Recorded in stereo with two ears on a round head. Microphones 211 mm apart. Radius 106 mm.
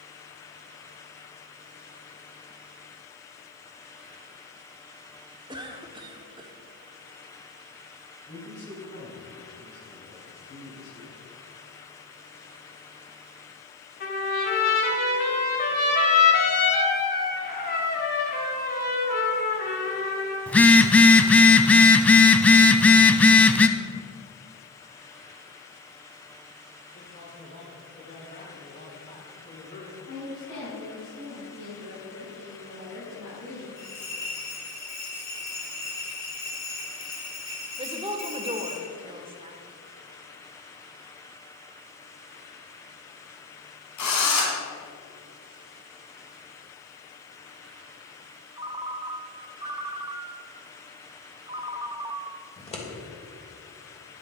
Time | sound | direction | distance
5.5 | a cough | 20° right (ahead or behind) | 1.2 m
8.3 | a man speaking | 50° left (ahead or behind) | 4.5 m
14.0 | a trumpet | 40° left (ahead or behind) | 3 m
20.5 | a phone buzzing | 5° left (ahead or behind) | 0.6 m
26.9 | a man speaking | 30° left (ahead or behind) | 2 m
30.1 | a woman speaking | 55° left (ahead or behind) | 5 m
33.8 | a bell | 35° left (ahead or behind) | 5 m
37.8 | a woman speaking | 20° right (ahead or behind) | 1.4 m
44.0 | a drill | 85° left | 3 m
48.6 | a ringtone | 15° right (ahead or behind) | 0.6 m
52.6 | scissors | 25° left (ahead or behind) | 3 m